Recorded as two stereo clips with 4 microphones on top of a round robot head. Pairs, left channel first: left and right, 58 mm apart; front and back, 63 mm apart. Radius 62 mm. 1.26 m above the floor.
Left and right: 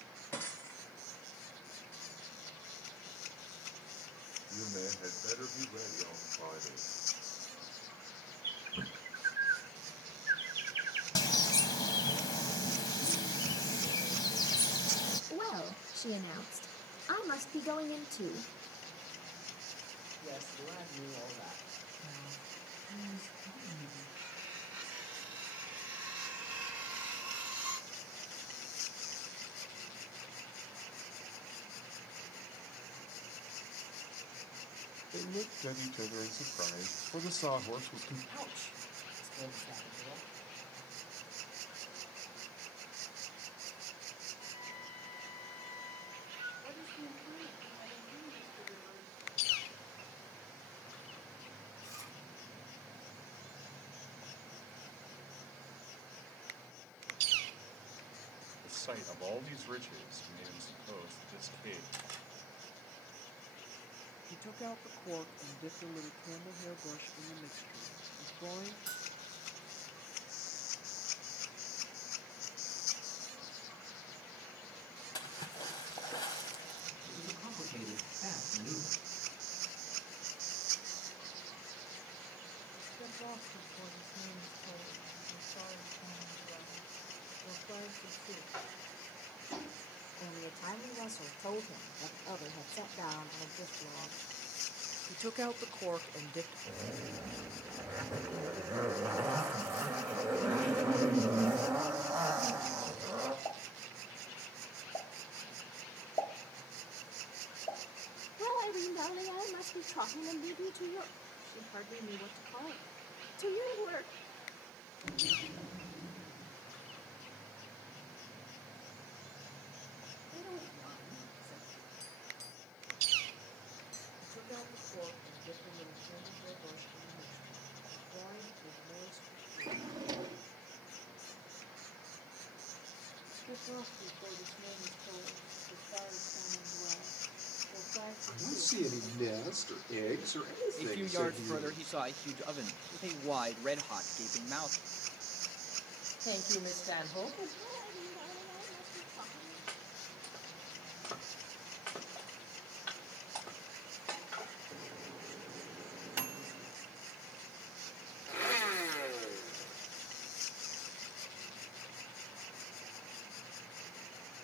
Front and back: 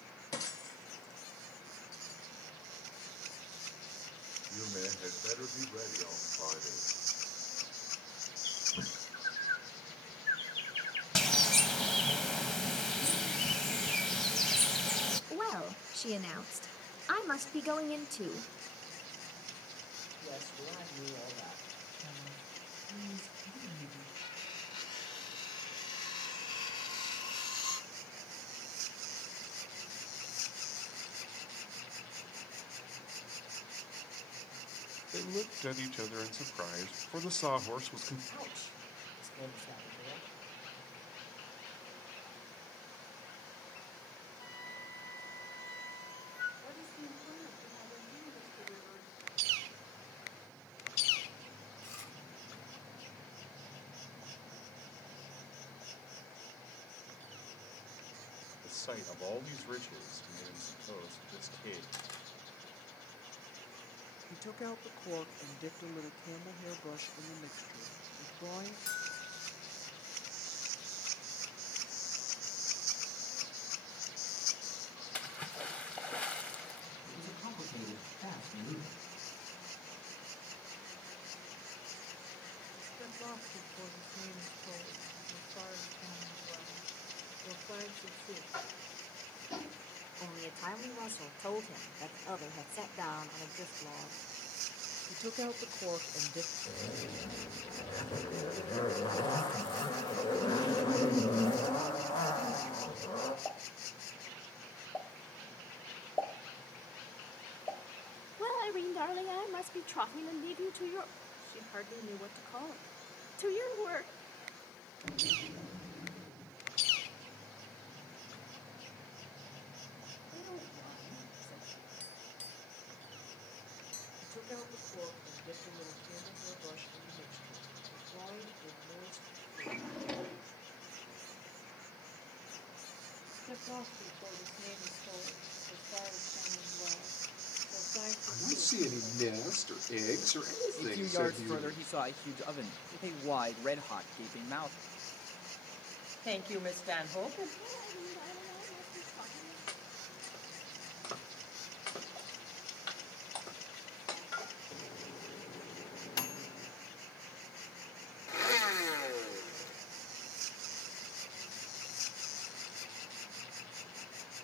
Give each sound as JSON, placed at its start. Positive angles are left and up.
{"t": 0.3, "sound": "breaking glass", "azimuth_deg": 25, "distance_m": 2.5}
{"t": 4.5, "sound": "a man speaking", "azimuth_deg": 70, "distance_m": 6.5}
{"t": 8.4, "sound": "a bird", "azimuth_deg": -40, "distance_m": 1.3}
{"t": 11.2, "sound": "a bird", "azimuth_deg": 85, "distance_m": 1.2}
{"t": 15.3, "sound": "a woman speaking", "azimuth_deg": 85, "distance_m": 1.5}
{"t": 20.2, "sound": "a man speaking", "azimuth_deg": 10, "distance_m": 4.0}
{"t": 22.0, "sound": "a woman speaking", "azimuth_deg": 60, "distance_m": 6.0}
{"t": 24.1, "sound": "cutlery clinking", "azimuth_deg": -15, "distance_m": 0.9}
{"t": 35.1, "sound": "a man speaking", "azimuth_deg": 80, "distance_m": 0.9}
{"t": 38.3, "sound": "a man speaking", "azimuth_deg": -25, "distance_m": 3.5}
{"t": 44.4, "sound": "a flute", "azimuth_deg": 40, "distance_m": 3.0}
{"t": 46.6, "sound": "a woman speaking", "azimuth_deg": 25, "distance_m": 9.5}
{"t": 51.8, "sound": "chewing", "azimuth_deg": 50, "distance_m": 9.0}
{"t": 58.6, "sound": "a man speaking", "azimuth_deg": -45, "distance_m": 1.6}
{"t": 61.9, "sound": "a camera shutter", "azimuth_deg": -35, "distance_m": 1.7}
{"t": 64.3, "sound": "a woman speaking", "azimuth_deg": 30, "distance_m": 0.7}
{"t": 68.9, "sound": "a bell", "azimuth_deg": 5, "distance_m": 3.0}
{"t": 75.2, "sound": "a splash", "azimuth_deg": 70, "distance_m": 1.8}
{"t": 77.1, "sound": "a man speaking", "azimuth_deg": -20, "distance_m": 7.5}
{"t": 83.0, "sound": "a woman speaking", "azimuth_deg": 65, "distance_m": 1.5}
{"t": 88.5, "sound": "tapping", "azimuth_deg": 30, "distance_m": 8.5}
{"t": 90.2, "sound": "a woman speaking", "azimuth_deg": 60, "distance_m": 1.5}
{"t": 95.1, "sound": "a woman speaking", "azimuth_deg": -145, "distance_m": 0.6}
{"t": 96.7, "sound": "a zipper", "azimuth_deg": -25, "distance_m": 3.5}
{"t": 103.5, "sound": "a pop", "azimuth_deg": 55, "distance_m": 3.0}
{"t": 108.4, "sound": "a woman speaking", "azimuth_deg": 55, "distance_m": 1.4}
{"t": 115.0, "sound": "a splash", "azimuth_deg": 50, "distance_m": 8.0}
{"t": 120.3, "sound": "a woman speaking", "azimuth_deg": -5, "distance_m": 4.0}
{"t": 122.0, "sound": "tapping", "azimuth_deg": 65, "distance_m": 4.5}
{"t": 124.2, "sound": "a woman speaking", "azimuth_deg": 50, "distance_m": 5.0}
{"t": 129.6, "sound": "a drawer", "azimuth_deg": -85, "distance_m": 0.6}
{"t": 133.5, "sound": "a woman speaking", "azimuth_deg": 75, "distance_m": 4.0}
{"t": 138.3, "sound": "a man speaking", "azimuth_deg": 40, "distance_m": 2.5}
{"t": 140.8, "sound": "a man speaking", "azimuth_deg": -15, "distance_m": 0.6}
{"t": 146.2, "sound": "a woman speaking", "azimuth_deg": 65, "distance_m": 2.5}
{"t": 147.6, "sound": "a woman speaking", "azimuth_deg": -35, "distance_m": 1.8}
{"t": 149.7, "sound": "chopping", "azimuth_deg": 15, "distance_m": 4.0}
{"t": 154.7, "sound": "a microwave", "azimuth_deg": -35, "distance_m": 0.5}
{"t": 158.3, "sound": "a blender", "azimuth_deg": 35, "distance_m": 1.5}